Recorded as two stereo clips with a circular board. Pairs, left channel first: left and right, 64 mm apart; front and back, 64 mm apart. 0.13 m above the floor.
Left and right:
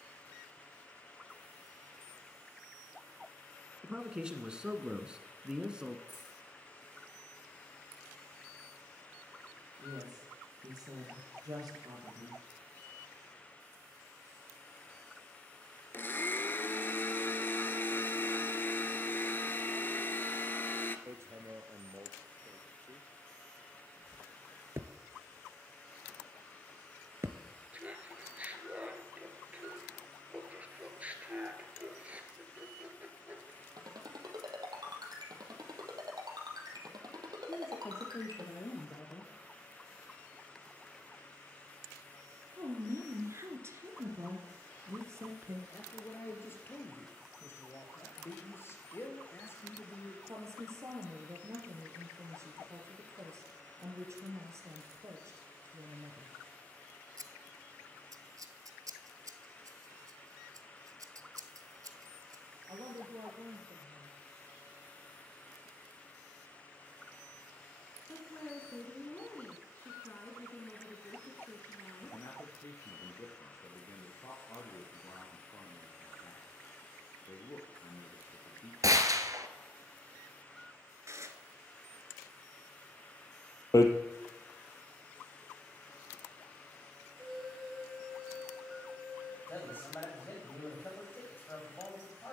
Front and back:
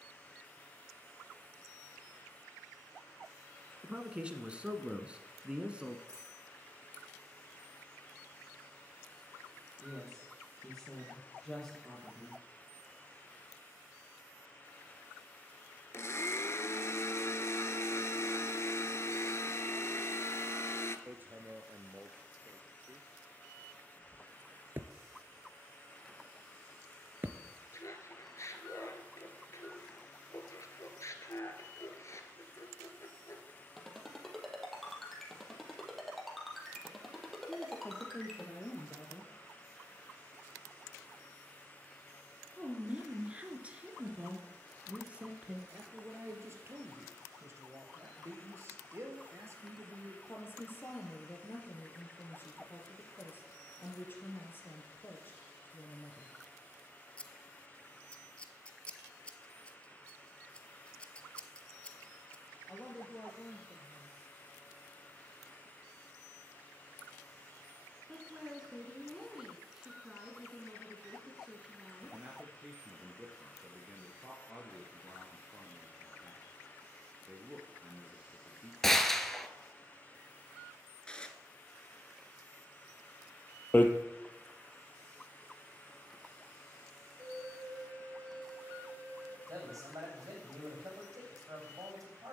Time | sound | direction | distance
3.8 | a man speaking | 140° right | 1.2 m
6.1 | a dropped coin | 145° left | 3.5 m
9.8 | a woman speaking | 90° right | 3.5 m
15.9 | a blender | 35° left | 0.7 m
21.1 | hammering | 130° right | 0.9 m
27.7 | laughter | 25° right | 1.8 m
33.8 | a ringtone | 90° right | 2.5 m
37.5 | a woman speaking | 65° left | 2 m
42.6 | a woman speaking | 115° right | 1.9 m
45.7 | a man speaking | 135° left | 2.5 m
50.3 | a woman speaking | 55° right | 3 m
57.2 | scissors | 70° right | 0.9 m
62.7 | a woman speaking | 80° right | 2.5 m
68.1 | a woman speaking | 110° left | 1.8 m
72.0 | a man speaking | 110° left | 2 m
78.8 | a gunshot | 85° right | 1.1 m
81.1 | dishes clattering | 70° right | 1.2 m
83.7 | hammering | 65° left | 1.3 m
87.2 | a flute | 165° right | 1.5 m
89.5 | a man speaking | 145° left | 7.5 m